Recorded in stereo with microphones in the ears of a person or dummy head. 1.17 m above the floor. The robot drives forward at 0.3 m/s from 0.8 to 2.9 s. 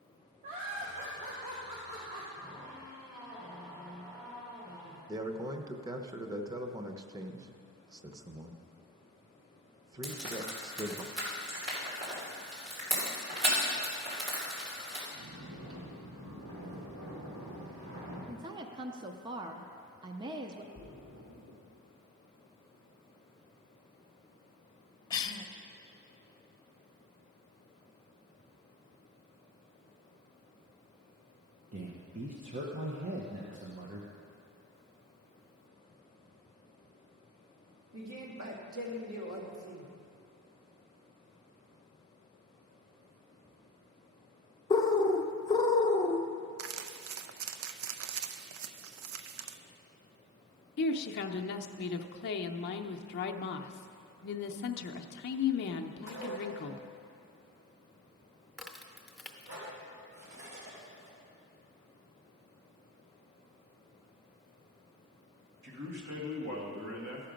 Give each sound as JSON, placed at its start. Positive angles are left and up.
{"t": 0.4, "sound": "laughter", "side_deg": -40, "distance_m": 1.1}
{"t": 2.4, "sound": "a squeak", "side_deg": -10, "distance_m": 3.5}
{"t": 5.1, "sound": "a man speaking", "side_deg": -20, "distance_m": 0.7}
{"t": 10.0, "sound": "frying", "side_deg": -45, "distance_m": 3.0}
{"t": 15.1, "sound": "snoring", "side_deg": -80, "distance_m": 4.0}
{"t": 18.3, "sound": "a woman speaking", "side_deg": -20, "distance_m": 0.5}
{"t": 20.7, "sound": "a splash", "side_deg": -75, "distance_m": 2.5}
{"t": 25.1, "sound": "a cough", "side_deg": 20, "distance_m": 0.7}
{"t": 31.7, "sound": "a man speaking", "side_deg": -35, "distance_m": 0.9}
{"t": 37.9, "sound": "a man speaking", "side_deg": -85, "distance_m": 2.5}
{"t": 44.7, "sound": "a bird", "side_deg": 20, "distance_m": 0.7}
{"t": 46.6, "sound": "crumpling", "side_deg": -70, "distance_m": 0.5}
{"t": 50.8, "sound": "a woman speaking", "side_deg": 50, "distance_m": 0.6}
{"t": 56.1, "sound": "dishes clattering", "side_deg": -70, "distance_m": 4.0}
{"t": 58.6, "sound": "a crack", "side_deg": 0, "distance_m": 0.7}
{"t": 60.1, "sound": "cutlery clinking", "side_deg": -70, "distance_m": 3.5}
{"t": 65.6, "sound": "a man speaking", "side_deg": -50, "distance_m": 1.8}